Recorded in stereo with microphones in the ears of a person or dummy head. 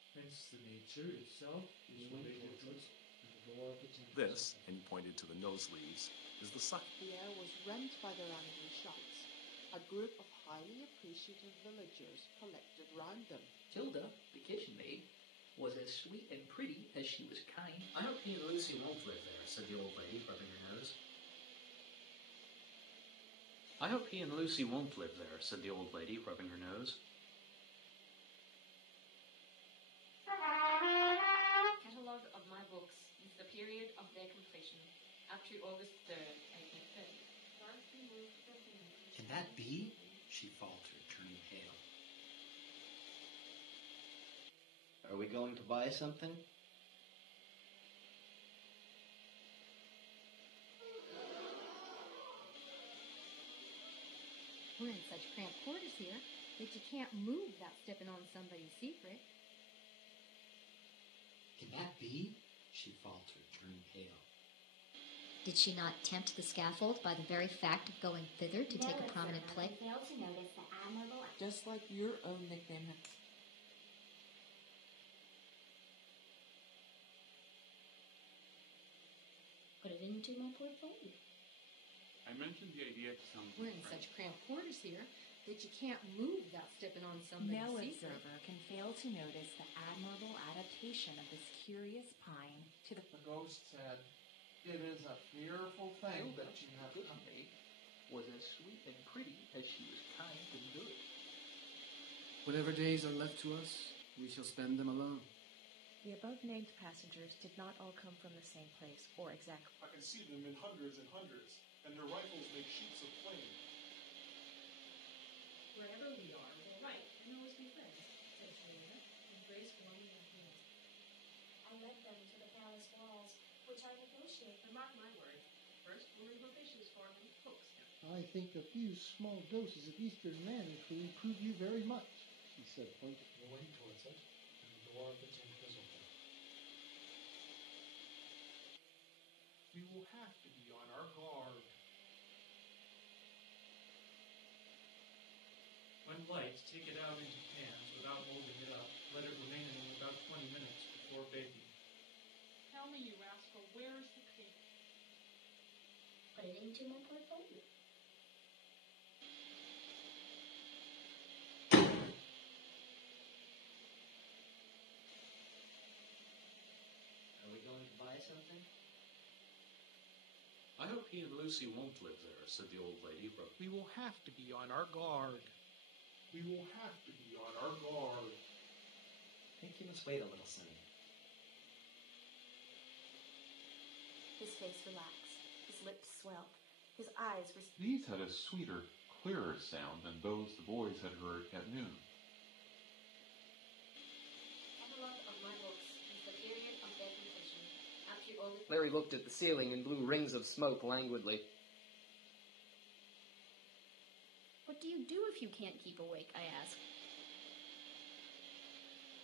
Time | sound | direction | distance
0.1 | a man speaking | 55° left (ahead or behind) | 1.2 m
1.9 | a man speaking | 45° right (ahead or behind) | 3.5 m
4.1 | a man speaking | 70° left (ahead or behind) | 0.5 m
7.0 | a woman speaking | 20° left (ahead or behind) | 0.8 m
13.7 | a man speaking | 50° left (ahead or behind) | 1.1 m
17.9 | a man speaking | 70° left (ahead or behind) | 2.5 m
23.8 | a man speaking | 5° right (ahead or behind) | 0.8 m
30.3 | a trumpet | 20° left (ahead or behind) | 1.7 m
31.8 | a woman speaking | 5° left (ahead or behind) | 4 m
37.6 | a woman speaking | 15° left (ahead or behind) | 5.5 m
39.1 | a man speaking | 45° left (ahead or behind) | 1.2 m
45.0 | a man speaking | 35° right (ahead or behind) | 1.3 m
50.8 | a gasp | 40° right (ahead or behind) | 3.5 m
54.8 | a woman speaking | 10° left (ahead or behind) | 0.5 m
61.6 | a man speaking | 30° left (ahead or behind) | 1.6 m
65.5 | a woman speaking | 50° left (ahead or behind) | 0.6 m
68.7 | a woman speaking | 65° right (ahead or behind) | 2.5 m
71.4 | a woman speaking | 30° left (ahead or behind) | 0.7 m
73.0 | a finger snap | centre (ahead or behind) | 1.1 m
79.8 | a woman speaking | 40° left (ahead or behind) | 1.5 m
82.3 | a man speaking | 60° right (ahead or behind) | 1.4 m
83.6 | a woman speaking | 45° right (ahead or behind) | 1.1 m
87.4 | a woman speaking | 45° left (ahead or behind) | 0.6 m
93.1 | a woman speaking | 30° right (ahead or behind) | 1.5 m
96.1 | a man speaking | 15° left (ahead or behind) | 0.9 m
102.5 | a man speaking | 55° right (ahead or behind) | 0.8 m
106.0 | a woman speaking | 15° right (ahead or behind) | 0.6 m
109.8 | a man speaking | 15° right (ahead or behind) | 3 m
115.7 | a woman speaking | 60° left (ahead or behind) | 3 m
121.6 | a woman speaking | 15° left (ahead or behind) | 4.5 m
124.6 | a woman speaking | 55° right (ahead or behind) | 4 m
128.0 | a man speaking | 50° right (ahead or behind) | 0.8 m
133.3 | a man speaking | 15° right (ahead or behind) | 5 m
139.7 | a man speaking | 5° left (ahead or behind) | 3 m
146.1 | a man speaking | 60° left (ahead or behind) | 2.5 m
152.7 | a woman speaking | 10° right (ahead or behind) | 3 m
156.3 | a woman speaking | 45° right (ahead or behind) | 5.5 m
161.7 | a door slam | 50° left (ahead or behind) | 1.2 m
167.4 | a man speaking | 55° left (ahead or behind) | 2.5 m
170.8 | a man speaking | 60° right (ahead or behind) | 1.7 m
173.6 | a man speaking | 50° right (ahead or behind) | 0.5 m
176.3 | a man speaking | 40° right (ahead or behind) | 5 m
179.6 | a man speaking | 30° left (ahead or behind) | 1.3 m
184.4 | a woman speaking | 20° right (ahead or behind) | 1.0 m
187.8 | a man speaking | 5° right (ahead or behind) | 0.7 m
194.8 | a woman speaking | 25° left (ahead or behind) | 4 m
198.7 | a man speaking | 15° left (ahead or behind) | 0.7 m
204.7 | a woman speaking | 40° right (ahead or behind) | 0.7 m